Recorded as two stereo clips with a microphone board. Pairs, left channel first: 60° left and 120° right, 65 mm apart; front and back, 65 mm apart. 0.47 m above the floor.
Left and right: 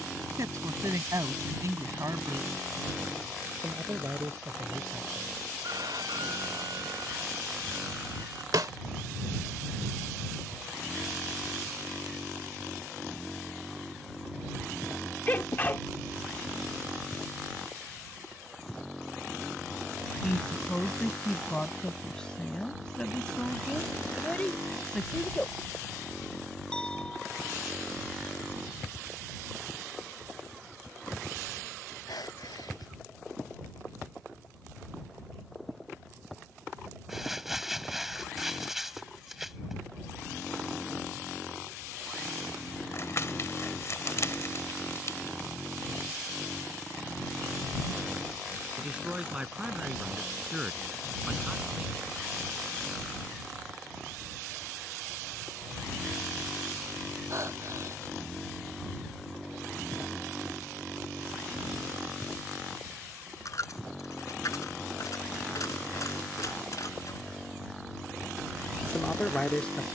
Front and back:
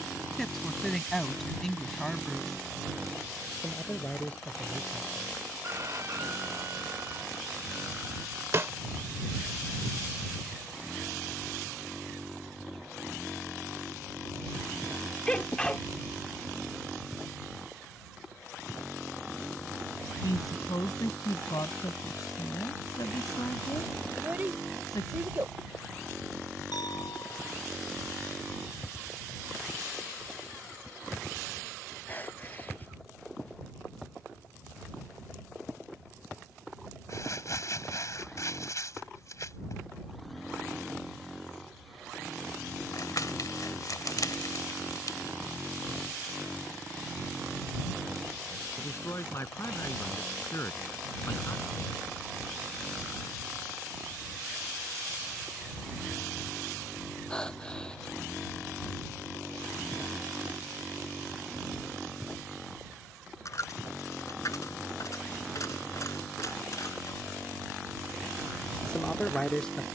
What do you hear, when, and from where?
0.4 s a woman speaking: 85° right
3.6 s a man speaking: 70° right
5.6 s a violin: 135° right
8.5 s a snare drum: 135° right
15.3 s a sneeze: 55° left
20.2 s a woman speaking: 15° right
24.1 s a child speaking: 125° left
26.7 s a clink: 15° right
32.1 s breathing: 60° left
37.1 s crumpling: 35° right
42.9 s crumpling: 20° left
48.8 s a man speaking: 45° right
57.3 s breathing: 75° right
63.5 s a dropped coin: 35° left
68.9 s a man speaking: 45° left